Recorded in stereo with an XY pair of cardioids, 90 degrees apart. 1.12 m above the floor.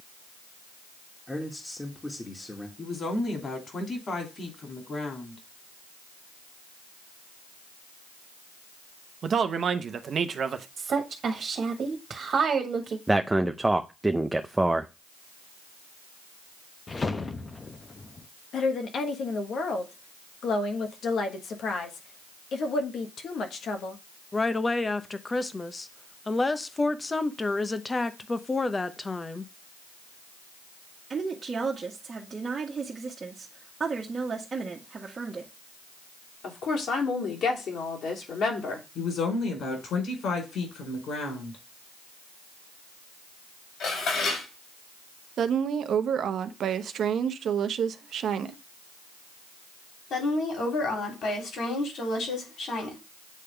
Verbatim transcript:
Ernest's simplicity surrendered. He was only about twenty-five feet from the ground. But I'll remind you that the nature of a... Such a shabby, tired-looking... That kind of talk didn't get far. Better than anything in the world, glowing with delighted surprise. If it wouldn't be too much trouble. Right away after Christmas, unless Fort Sumter is attacked before that time. Eminent geologists have denied his existence. Others no less eminent have affirmed it. Of course, I'm only guessing all this, remember. He was only about twenty-five feet from the ground. Suddenly overawed by a strange, delicious shyness. Suddenly overawed by a strange, delicious shyness.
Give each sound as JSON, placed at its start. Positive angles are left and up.
{"t": 1.3, "sound": "a man speaking", "azimuth_deg": 15, "distance_m": 1.7}
{"t": 2.8, "sound": "a woman speaking", "azimuth_deg": 45, "distance_m": 2.5}
{"t": 9.2, "sound": "a man speaking", "azimuth_deg": -55, "distance_m": 0.8}
{"t": 10.8, "sound": "a woman speaking", "azimuth_deg": -60, "distance_m": 1.5}
{"t": 13.1, "sound": "a man speaking", "azimuth_deg": -15, "distance_m": 0.5}
{"t": 16.9, "sound": "a whoosh", "azimuth_deg": 30, "distance_m": 0.9}
{"t": 18.5, "sound": "a woman speaking", "azimuth_deg": 65, "distance_m": 1.3}
{"t": 24.3, "sound": "a woman speaking", "azimuth_deg": 25, "distance_m": 0.8}
{"t": 31.1, "sound": "a woman speaking", "azimuth_deg": -35, "distance_m": 1.4}
{"t": 36.4, "sound": "a woman speaking", "azimuth_deg": 70, "distance_m": 3.0}
{"t": 39.0, "sound": "a woman speaking", "azimuth_deg": 70, "distance_m": 4.0}
{"t": 43.8, "sound": "dishes clattering", "azimuth_deg": 70, "distance_m": 3.5}
{"t": 45.4, "sound": "a woman speaking", "azimuth_deg": -70, "distance_m": 0.8}
{"t": 50.1, "sound": "a woman speaking", "azimuth_deg": 65, "distance_m": 3.5}